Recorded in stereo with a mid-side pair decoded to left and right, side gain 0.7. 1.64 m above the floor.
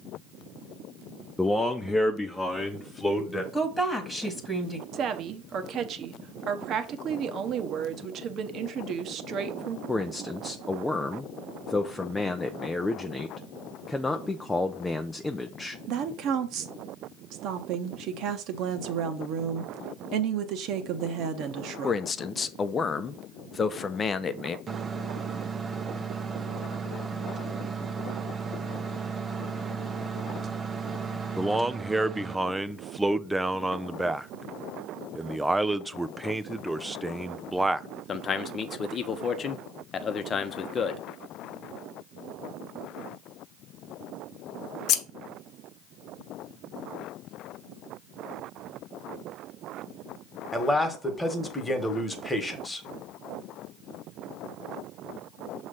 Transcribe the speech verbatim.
The long hair behind flowed down. Go back, she screamed. Savvy, or catchy, are practically the only words which have been introduced straight from... For instance, a worm, though from man it may originate, cannot be called man's image. That accounts... Stopping, she cast a glance around the room, ending with a shake of the head and a shrug. For instance, a worm, though from man it may... The long hair behind flowed down on the back, and the eyelids were painted or stained black. Sometimes meets with evil fortune, at other times with good. At last, the peasants began to lose patience.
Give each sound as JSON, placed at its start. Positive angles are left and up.
{"t": 1.4, "sound": "a man speaking", "azimuth_deg": 5, "distance_m": 0.6}
{"t": 3.5, "sound": "a woman speaking", "azimuth_deg": -10, "distance_m": 1.5}
{"t": 4.9, "sound": "a woman speaking", "azimuth_deg": -45, "distance_m": 1.0}
{"t": 9.9, "sound": "a man speaking", "azimuth_deg": 10, "distance_m": 0.6}
{"t": 15.9, "sound": "a woman speaking", "azimuth_deg": -55, "distance_m": 1.1}
{"t": 21.8, "sound": "a man speaking", "azimuth_deg": 25, "distance_m": 0.7}
{"t": 24.7, "sound": "a microwave", "azimuth_deg": -25, "distance_m": 0.8}
{"t": 31.4, "sound": "a man speaking", "azimuth_deg": -10, "distance_m": 0.5}
{"t": 38.1, "sound": "a man speaking", "azimuth_deg": 35, "distance_m": 0.9}
{"t": 44.9, "sound": "scissors", "azimuth_deg": 60, "distance_m": 1.1}
{"t": 50.5, "sound": "a man speaking", "azimuth_deg": 10, "distance_m": 1.6}